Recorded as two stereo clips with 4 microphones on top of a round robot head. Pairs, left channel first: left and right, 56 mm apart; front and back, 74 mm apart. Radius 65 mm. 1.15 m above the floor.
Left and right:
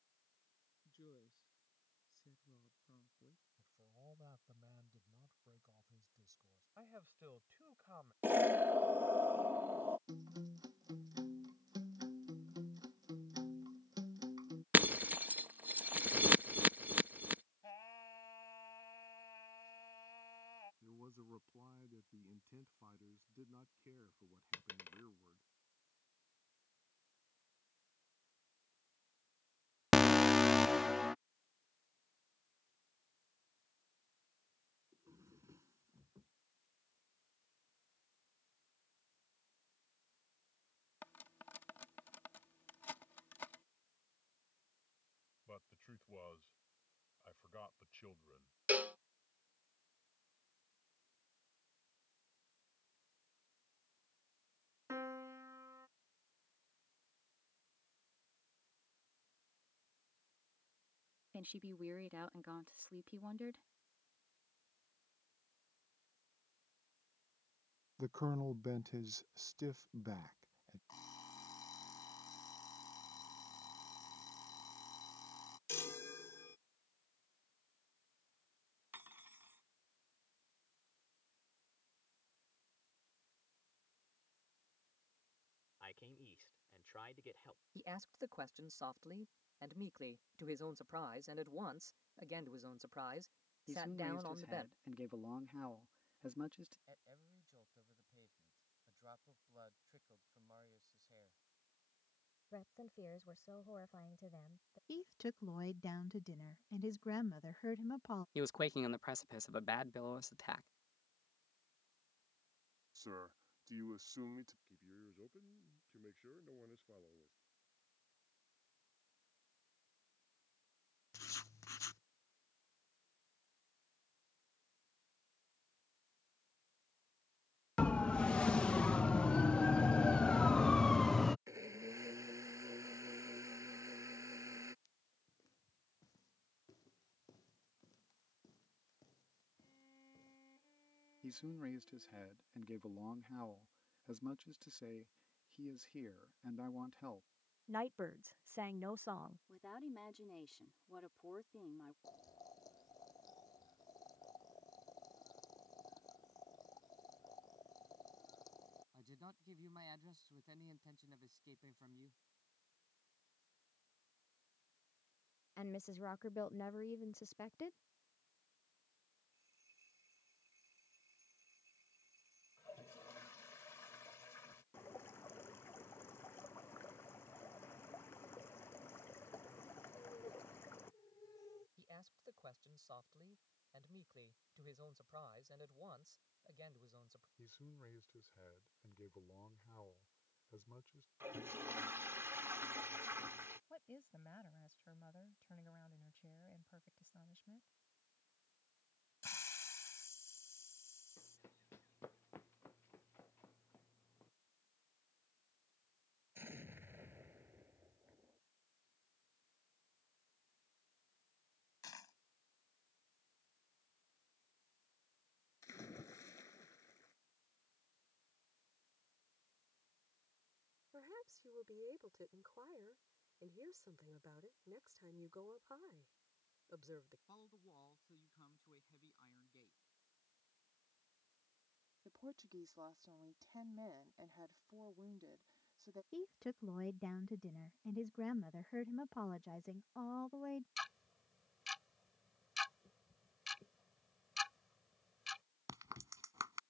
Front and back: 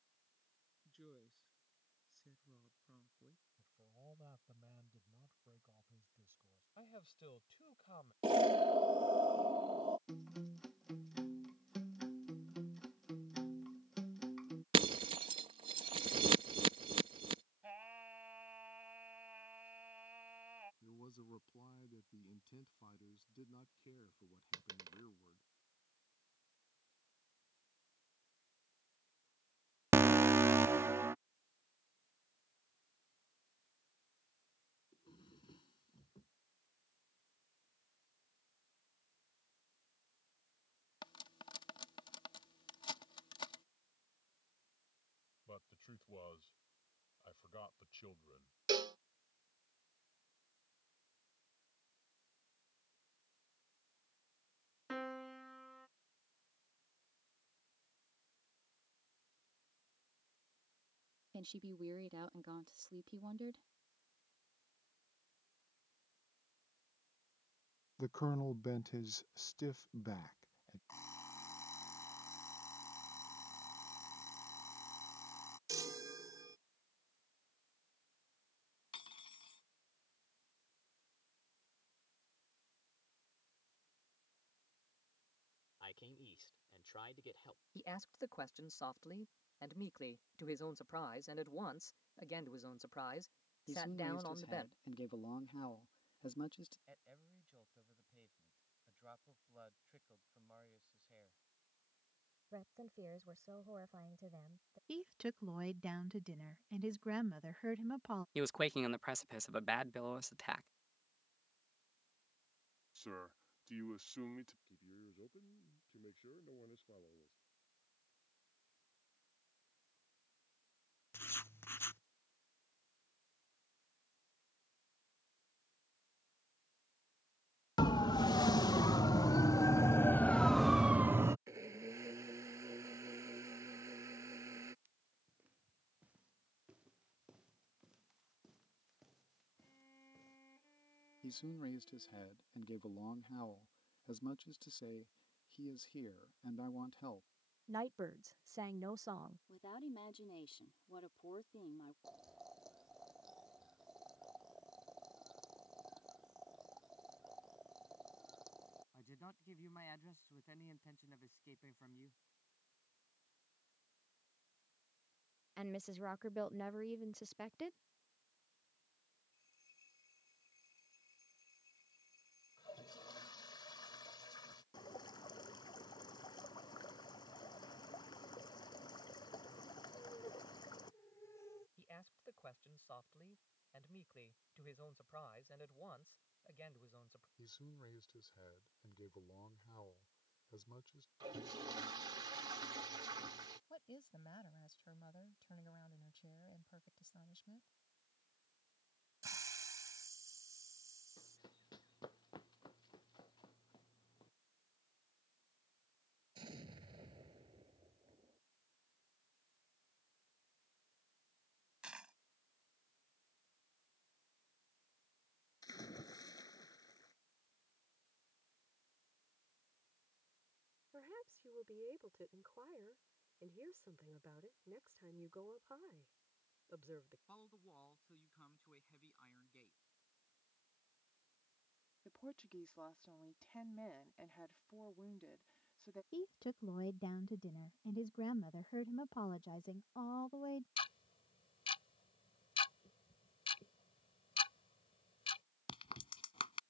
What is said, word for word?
"Joyce," said Rod promptly. But for all that, the man did not break off his discourse. "I have still two comments." There was a reply that the intent fighters did not care for what happened rearward. But the truth was, I forgot the children. Can she be wearied out and gone to sleep, he wondered? The colonel bent his stiff back. And I came east and tried to get help. He asked the question softly and meekly, to his own surprise, and at once, again to his own surprise, he sat down on the bed and gave a long howl, as much as to... At every jolt over the pavement, a drop of blood trickled from Marius's hair. Threats and fears were so horrifying to them that Keith took Lloyd down to dinner, and his grandmother heard him apologize. He was quaking on the precipice of a bad billows attack. Sir, do you assume me to keep your ears open to make sure no one is following us? He soon raised his head and gave a long howl, as much as to say, "He is here, and I want help." Nightbirds sang no song. Without imagination, what a poor thing my... I did not give you my address with any intention of escaping from you. And Missus Rockerbilt never even suspected? He asked the question softly and meekly, to his own surprise, and at once, again to his own surprise. He soon raised his head and gave a long howl, as much as... "What is the matter?" asked her mother, turning around in her chair in perfect astonishment. Perhaps you will be able to inquire and hear something about it next time you go up high, observed the... Follow the wall till you come to a heavy iron gate. The Portuguese lost only ten men and had four wounded, so that... Keith took Lloyd down to dinner, and his grandmother heard him apologizing all the way...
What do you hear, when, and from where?
0.8 s a woman speaking: 90° left
3.6 s a man speaking: 110° right
6.8 s a man speaking: 25° right
8.2 s an explosion: 140° right
10.1 s a guitar: 85° right
14.7 s breaking glass: 150° right
17.6 s singing: 110° left
20.8 s a man speaking: 30° right
24.5 s a dropped coin: 145° left
29.9 s an alarm: 170° right
34.9 s a drawer: 35° right
41.0 s cutlery clinking: 20° left
45.5 s a man speaking: 15° left
48.7 s a cowbell: 150° right
54.9 s a piano: 90° right
61.3 s a woman speaking: 150° right
68.0 s a man speaking: 50° right
70.9 s an alarm clock: 55° left
75.7 s a chime: 135° left
78.9 s cutlery clinking: 25° right
85.8 s a man speaking: 20° left
87.8 s a man speaking: 55° right
93.7 s a man speaking: 15° right
96.9 s a man speaking: 100° right
102.5 s a woman speaking: 130° left
104.9 s a woman speaking: 100° left
108.3 s a man speaking: 90° left
113.0 s a man speaking: 95° right
114.7 s a man speaking: 5° right
121.1 s writing: 60° left
127.8 s a siren: 15° left; by 131.4 s 175° left
131.5 s a blender: 120° right
134.8 s footsteps: 115° left; by 140.3 s 90° left
139.6 s a violin: 60° left
141.2 s a man speaking: 10° right
147.7 s a woman speaking: 140° right
149.5 s a woman speaking: straight ahead
152.0 s boiling: 100° left
158.9 s a man speaking: 65° right
165.6 s a woman speaking: 90° left
169.3 s a bell: 50° right
172.6 s a toilet flushing: 30° left
174.7 s dripping: 30° left
179.9 s laughter: 55° left
181.8 s a man speaking: 70° right
187.4 s a man speaking: 25° left
191.2 s a toilet flushing: 135° right
193.7 s a woman speaking: 20° left
199.2 s a hiss: 130° left
201.2 s running footsteps: 30° left; by 204.3 s 25° left
206.3 s an explosion: 140° right
211.8 s a dropped coin: 105° left
215.6 s a splash: 40° left
220.9 s a woman speaking: 115° right
227.3 s a man speaking: 75° left
232.1 s a woman speaking: 80° right
236.1 s a woman speaking: 5° left
240.8 s ticking: straight ahead
245.7 s a crack: 35° right